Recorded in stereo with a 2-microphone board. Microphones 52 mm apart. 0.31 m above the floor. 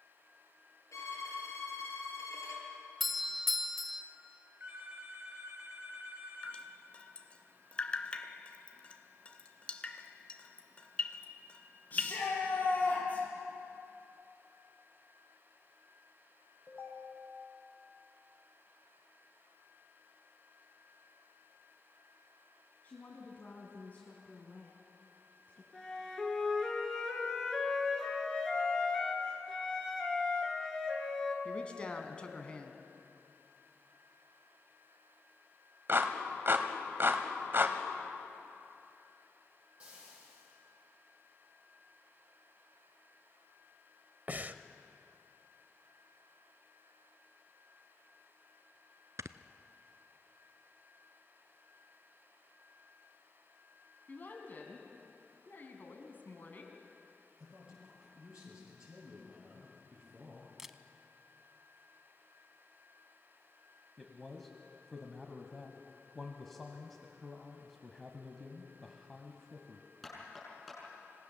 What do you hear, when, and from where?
0.9 s a violin: 75° left (ahead or behind), 4 m
3.0 s a doorbell: centre (ahead or behind), 1.3 m
4.6 s a phone ringing: 35° right (ahead or behind), 4 m
6.4 s dripping: 25° left (ahead or behind), 1.3 m
11.9 s a shout: 35° left (ahead or behind), 8.5 m
16.7 s a ringtone: 30° left (ahead or behind), 8 m
22.8 s a woman speaking: 30° left (ahead or behind), 2.5 m
25.7 s a flute: 10° left (ahead or behind), 3 m
31.4 s a man speaking: 20° left (ahead or behind), 2.5 m
35.9 s a clap: 45° right (ahead or behind), 1.4 m
39.8 s frying: 20° right (ahead or behind), 8 m
44.3 s breathing: 35° right (ahead or behind), 0.7 m
49.2 s snoring: 80° right, 0.7 m
54.1 s a woman speaking: 35° left (ahead or behind), 3 m
57.4 s a man speaking: 15° right (ahead or behind), 6 m
60.6 s a camera shutter: 10° right (ahead or behind), 0.6 m
64.0 s a man speaking: 5° left (ahead or behind), 1.7 m
70.0 s knocking: 5° left (ahead or behind), 6.5 m